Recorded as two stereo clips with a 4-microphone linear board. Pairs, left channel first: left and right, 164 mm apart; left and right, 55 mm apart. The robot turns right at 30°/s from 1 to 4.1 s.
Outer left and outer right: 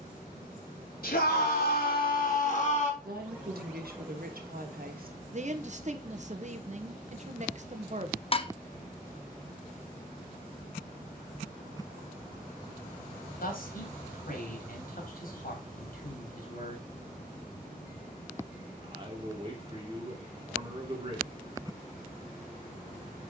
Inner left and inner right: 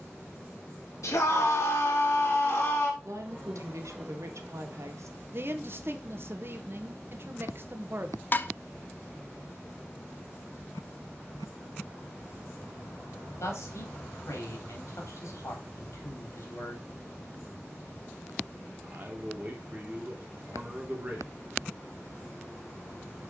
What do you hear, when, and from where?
1.0 s a scream: 80° left, 3 m; by 2.9 s 135° left, 3 m
3.0 s a woman speaking: 105° right, 1.4 m; by 5.2 s 70° right, 1.4 m
5.3 s a man speaking: 50° right (ahead or behind), 1.0 m
8.3 s dishes clattering: 35° left (ahead or behind), 0.6 m
13.4 s a man speaking: 65° left (ahead or behind), 3 m
18.8 s a man speaking: 30° right (ahead or behind), 2.5 m